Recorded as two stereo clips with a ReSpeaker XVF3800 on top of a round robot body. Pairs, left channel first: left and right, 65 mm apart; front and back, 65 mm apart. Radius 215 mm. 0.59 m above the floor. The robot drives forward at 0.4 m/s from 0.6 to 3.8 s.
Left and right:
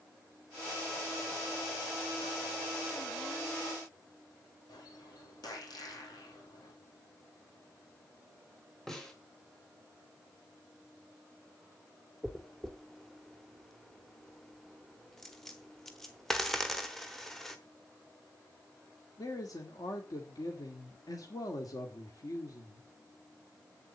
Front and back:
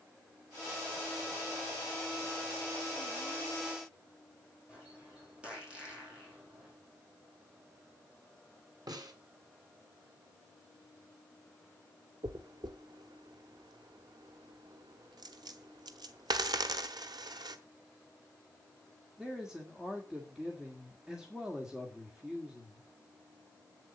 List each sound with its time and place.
4.7 s a bird: 105° left, 5.5 m
8.9 s a snare drum: 175° left, 2.5 m
12.2 s a dropped coin: 175° left, 1.1 m
19.2 s a man speaking: 100° left, 2 m